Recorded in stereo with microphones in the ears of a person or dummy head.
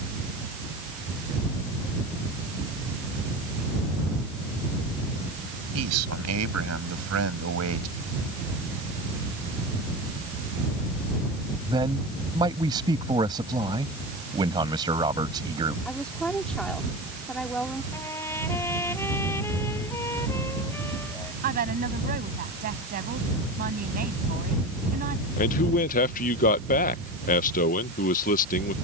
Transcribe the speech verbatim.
Peace on Abraham the friend await. Then, might we speak for a supply? Went on Mister Roberts eagerly. I was quite a child, but I well remember. I've had another row with that deaf devil, my new name for him, and I... And who went after you got back? Asked Owen, who was listening with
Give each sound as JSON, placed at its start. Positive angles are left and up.
{"t": 5.7, "sound": "a man speaking", "side_deg": -80}
{"t": 11.7, "sound": "a man speaking", "side_deg": -20}
{"t": 15.8, "sound": "a woman speaking", "side_deg": 10}
{"t": 17.9, "sound": "a trumpet", "side_deg": 20}
{"t": 21.4, "sound": "a woman speaking", "side_deg": -50}
{"t": 25.4, "sound": "a man speaking", "side_deg": 50}